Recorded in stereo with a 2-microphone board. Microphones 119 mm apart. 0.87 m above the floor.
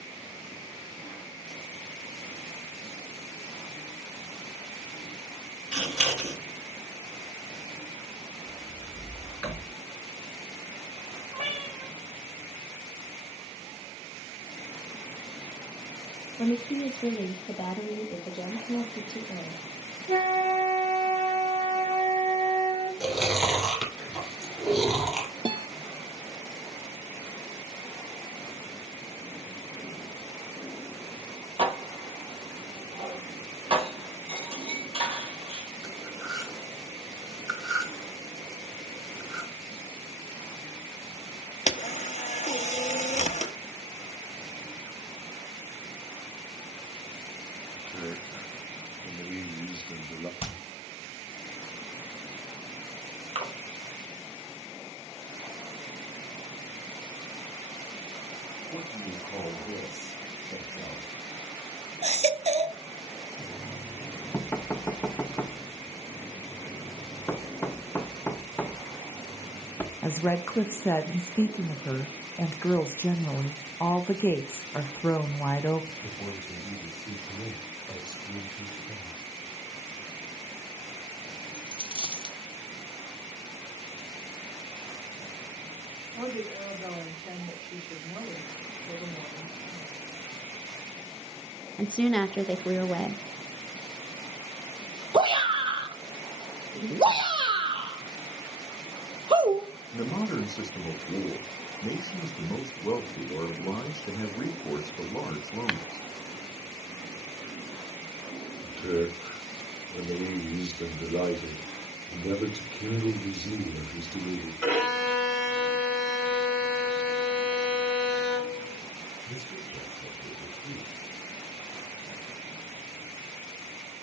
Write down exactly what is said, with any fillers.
When the key is released, the battery is again connected to A. What do you call this? As Redcliffe said in speaking of her, and girls generally, all the gates are thrown wide open. Before they can even see her in, by a screen through the door. Or did Arabella intend that she should know it till the morning came? And soon after they flew away. In the modern system of war, nations the most wealthy are obliged to have recourse to large loans. Turk, amazed and delighted, endeavored to kindle the zeal of his delivery. Mister Jessica was free.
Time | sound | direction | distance
5.7 | scissors | 5° left (ahead or behind) | 5 m
8.5 | a sliding door | 10° left (ahead or behind) | 5.5 m
11.3 | a cat meowing | 75° right (ahead or behind) | 2.5 m
16.4 | a woman speaking | 40° left (ahead or behind) | 1.3 m
20.1 | a flute | 65° right (ahead or behind) | 1.3 m
23.0 | chewing | 5° right (ahead or behind) | 3 m
25.4 | a guitar | 45° right (ahead or behind) | 0.7 m
31.6 | dishes clattering | 55° right (ahead or behind) | 2 m
35.8 | cutlery clinking | 30° right (ahead or behind) | 2 m
41.7 | a camera shutter | 85° left | 0.9 m
47.7 | a man speaking | 10° right (ahead or behind) | 1.0 m
50.4 | hammering | 55° left (ahead or behind) | 3.5 m
53.4 | a splash | 65° right (ahead or behind) | 2 m
58.7 | a man speaking | 30° left (ahead or behind) | 4 m
62.0 | a baby crying | 70° right (ahead or behind) | 0.5 m
63.4 | knocking | 15° left (ahead or behind) | 0.8 m
70.0 | a woman speaking | 20° left (ahead or behind) | 0.6 m
76.0 | a man speaking | 35° left (ahead or behind) | 2 m
81.5 | a dropped coin | 45° left (ahead or behind) | 0.7 m
86.1 | a woman speaking | 45° right (ahead or behind) | 2 m
91.8 | a woman speaking | 5° left (ahead or behind) | 0.5 m
95.1 | a shout | 45° right (ahead or behind) | 0.6 m
99.9 | a man speaking | 35° left (ahead or behind) | 0.9 m
105.7 | tapping | 5° right (ahead or behind) | 0.5 m
108.6 | a man speaking | 60° right (ahead or behind) | 3 m
114.6 | a violin | 10° left (ahead or behind) | 4 m
119.3 | a man speaking | 55° left (ahead or behind) | 4.5 m